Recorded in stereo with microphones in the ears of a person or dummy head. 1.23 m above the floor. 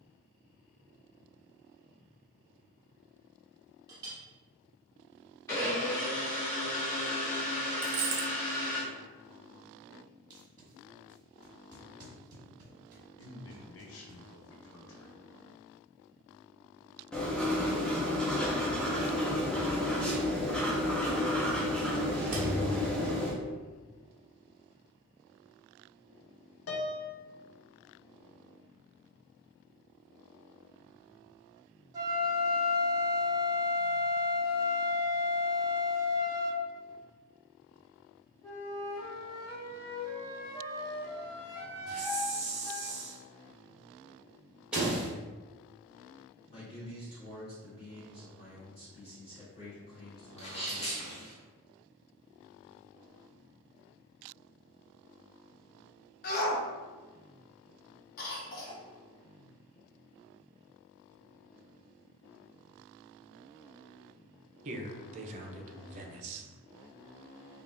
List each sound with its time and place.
3.9 s a clink: 25° right (ahead or behind), 1.4 m
5.5 s a blender: 15° left (ahead or behind), 1.7 m
7.8 s a dropped coin: 40° right (ahead or behind), 0.7 m
10.3 s tape being pulled: 20° right (ahead or behind), 1.5 m
13.2 s a man speaking: 65° left (ahead or behind), 0.8 m
17.1 s writing: centre (ahead or behind), 0.8 m
22.3 s a thud: 25° right (ahead or behind), 0.6 m
26.7 s a piano: 65° left (ahead or behind), 0.7 m
31.9 s a flute: 25° right (ahead or behind), 0.6 m
38.4 s a flute: 15° left (ahead or behind), 1.0 m
41.9 s a hiss: 15° right (ahead or behind), 0.9 m
44.7 s a door slam: 5° right (ahead or behind), 1.3 m
46.5 s a man speaking: 25° left (ahead or behind), 1.6 m
50.4 s a sneeze: 30° left (ahead or behind), 0.9 m
56.2 s a shout: 55° left (ahead or behind), 0.9 m
58.2 s a cough: 50° left (ahead or behind), 1.2 m
64.7 s a man speaking: 35° right (ahead or behind), 0.6 m